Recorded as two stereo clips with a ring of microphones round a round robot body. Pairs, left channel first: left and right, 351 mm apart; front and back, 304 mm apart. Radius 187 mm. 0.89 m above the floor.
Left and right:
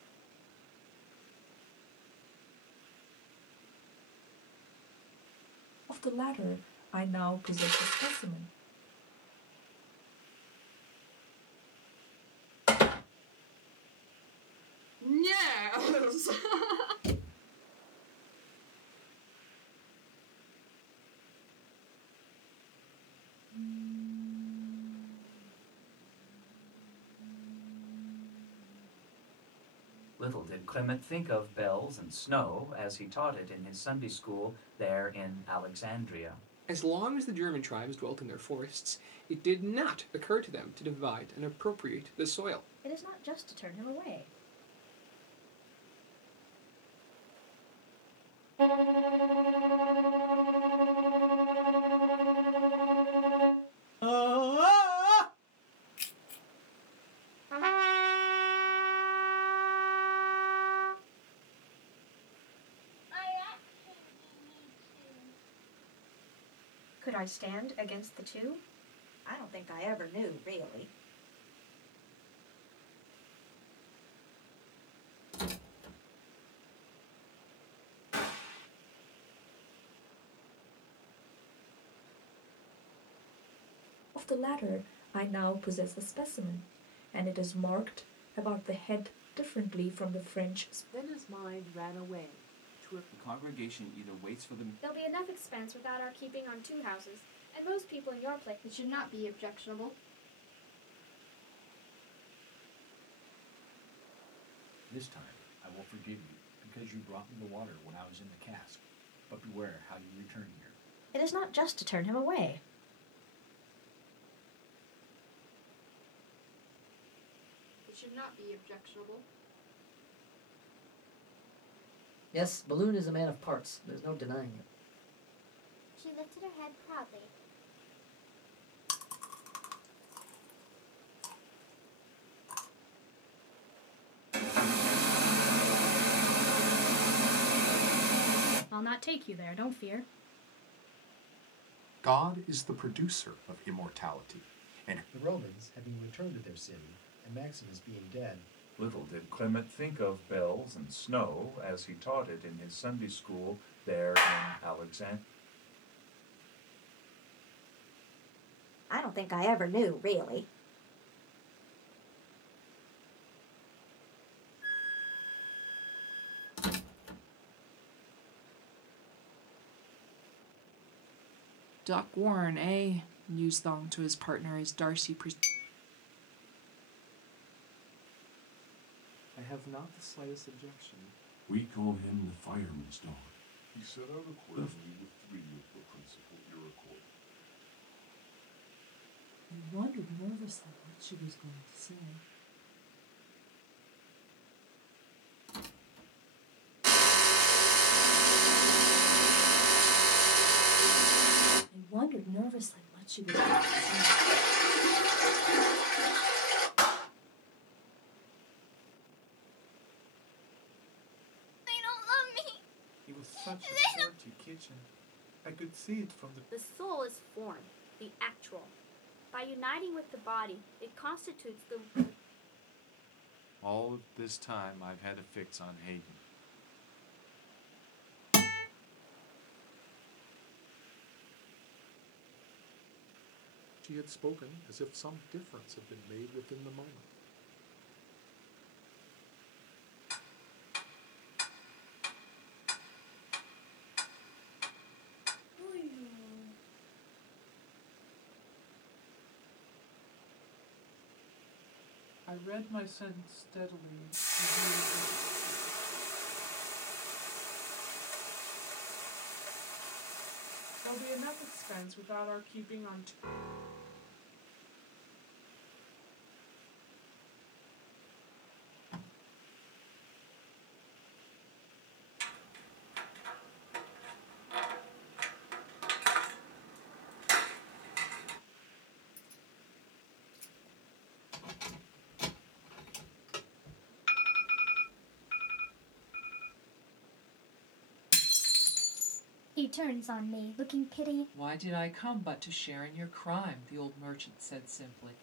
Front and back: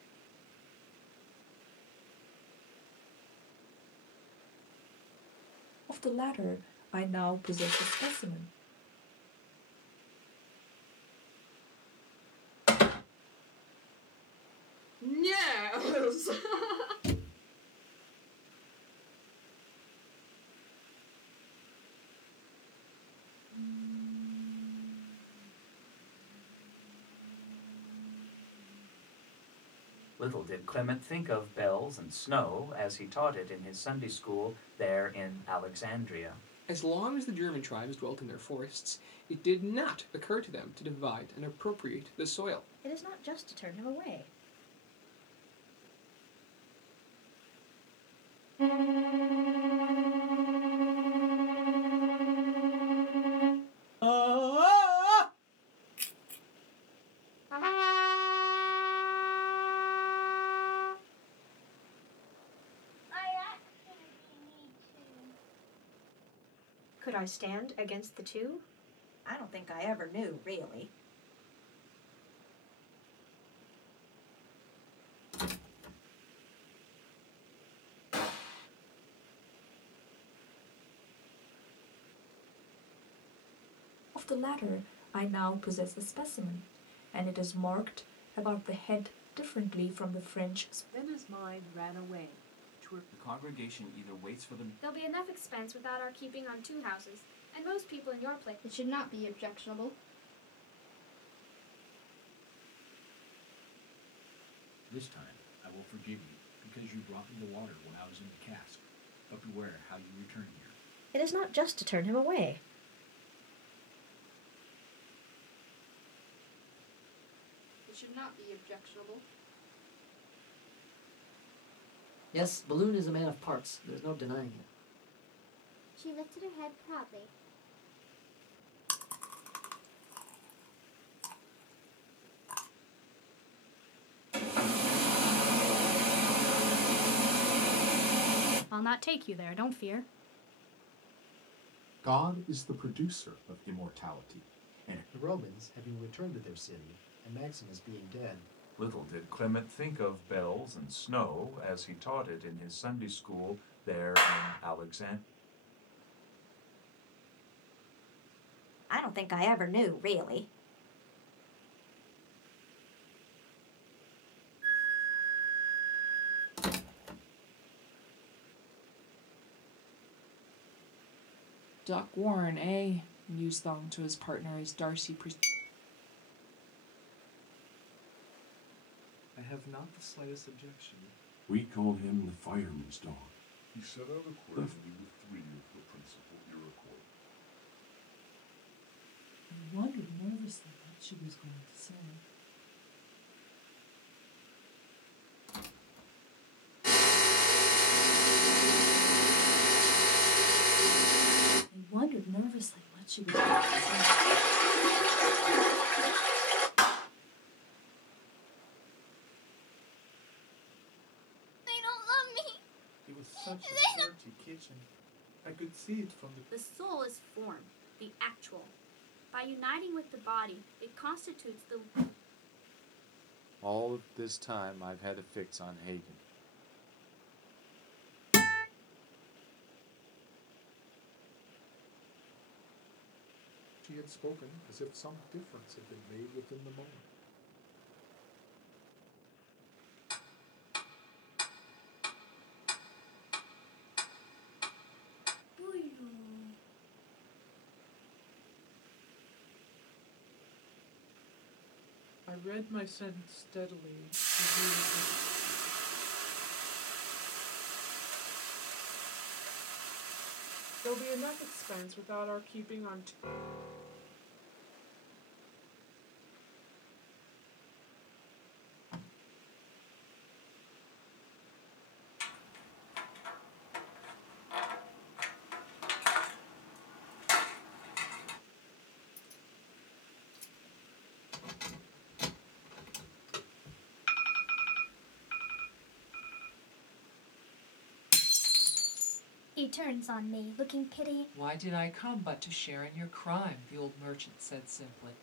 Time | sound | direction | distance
5.9 | a woman speaking | 60° left | 1.2 m
7.5 | crushing | 40° right | 0.6 m
12.7 | a door slam | 40° left | 1.6 m
15.0 | laughter | 90° right | 0.8 m
17.0 | a thud | 60° left | 2.5 m
23.5 | a pop | 55° left | 2 m
30.2 | a man speaking | 45° left | 2.5 m
36.7 | a man speaking | 45° right | 0.9 m
42.8 | a woman speaking | 40° left | 1.1 m
48.6 | a violin | 110° right | 0.8 m
54.0 | a scream | 50° left | 0.8 m
56.0 | keys jangling | 85° left | 0.7 m
57.5 | a trumpet | 35° right | 0.6 m
63.1 | a child speaking | 85° left | 1.2 m
67.0 | a woman speaking | 25° left | 1.9 m
69.2 | a woman speaking | 55° left | 1.8 m
75.3 | tearing paper | 20° left | 2 m
78.1 | a gunshot | 35° left | 1.4 m
84.2 | a woman speaking | 25° left | 1.3 m
90.9 | a woman speaking | 175° left | 0.8 m
93.1 | a man speaking | 15° left | 1.6 m
94.8 | a woman speaking | 25° left | 1.3 m
98.6 | a woman speaking | 65° left | 1.7 m
104.9 | a man speaking | 15° right | 1.2 m
111.1 | a woman speaking | 115° left | 0.8 m
117.9 | a woman speaking | 35° left | 2.5 m
122.3 | a man speaking | 25° left | 1.3 m
126.0 | a woman speaking | 60° left | 2.5 m
128.9 | chewing | 85° left | 0.9 m
134.3 | a hair dryer | 125° right | 1.1 m
138.7 | a woman speaking | 30° left | 0.6 m
142.0 | a man speaking | 105° right | 0.9 m
145.1 | a man speaking | 30° left | 1.8 m
148.8 | a man speaking | 25° left | 1.5 m
154.2 | a clap | 75° left | 1.3 m
158.9 | a woman speaking | 10° left | 0.9 m
164.6 | a flute | 40° left | 1.7 m
166.6 | tearing paper | 90° left | 0.6 m
171.9 | a woman speaking | 60° right | 0.6 m
175.4 | a clink | 70° left | 0.6 m
179.4 | a man speaking | 10° left | 1.4 m
181.5 | a man speaking | 45° left | 1.5 m
183.7 | a man speaking | 65° left | 1.5 m
189.5 | a woman speaking | 35° right | 1.1 m
195.5 | tearing paper | 15° left | 1.7 m
196.8 | a drill | 65° right | 0.6 m
201.7 | a woman speaking | 40° left | 1.4 m
203.3 | a toilet flushing | 75° left | 0.5 m
206.8 | a clap | 50° left | 1.7 m
211.7 | crying | 75° left | 0.5 m
213.1 | a man speaking | 140° right | 1.0 m
216.5 | a woman speaking | 175° left | 0.9 m
221.9 | a whoosh | 160° right | 0.6 m
223.6 | a man speaking | 105° left | 0.6 m
228.3 | a guitar | 50° left | 1.5 m
233.8 | a man speaking | 55° right | 0.7 m
240.1 | ticking | 75° left | 0.9 m
245.6 | a child speaking | 40° left | 1.7 m
252.3 | a woman speaking | 50° left | 2 m
254.1 | frying | 170° left | 0.7 m
260.8 | a woman speaking | 65° left | 1.4 m
263.2 | a piano | 65° left | 0.8 m
268.9 | tape being pulled | 30° left | 1.1 m
272.2 | scissors | 30° right | 0.6 m
279.2 | keys jangling | 55° left | 1.8 m
284.1 | an alarm | 35° left | 3 m
288.1 | dishes clattering | 30° left | 0.8 m
289.6 | a woman speaking | 10° left | 1.3 m
291.3 | a woman speaking | 15° left | 1.4 m